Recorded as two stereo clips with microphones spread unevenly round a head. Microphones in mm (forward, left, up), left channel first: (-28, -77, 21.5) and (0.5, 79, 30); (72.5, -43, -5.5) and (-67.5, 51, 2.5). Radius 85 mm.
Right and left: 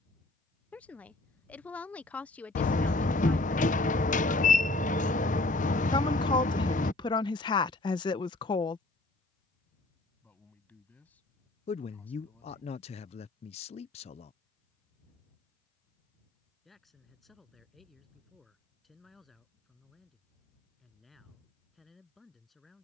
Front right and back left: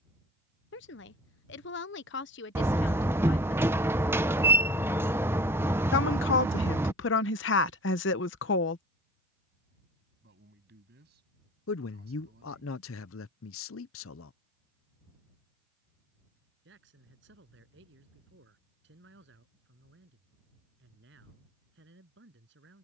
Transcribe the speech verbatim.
Certainly. It will only cost you a discount. Someone called to him to put on his hat, as it was cold. But when we do this... Goodwin, you ought not to have left me sleep so long. Jackson had settled there eight years before, ten miles out from the landing, and now had an abundance around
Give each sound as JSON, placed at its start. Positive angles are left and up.
{"t": 0.7, "sound": "a woman speaking", "azimuth_deg": -20}
{"t": 2.5, "sound": "a door slam", "azimuth_deg": -140}
{"t": 5.9, "sound": "a woman speaking", "azimuth_deg": -35}
{"t": 10.2, "sound": "a man speaking", "azimuth_deg": 180}
{"t": 11.7, "sound": "a man speaking", "azimuth_deg": -45}
{"t": 16.6, "sound": "a man speaking", "azimuth_deg": 170}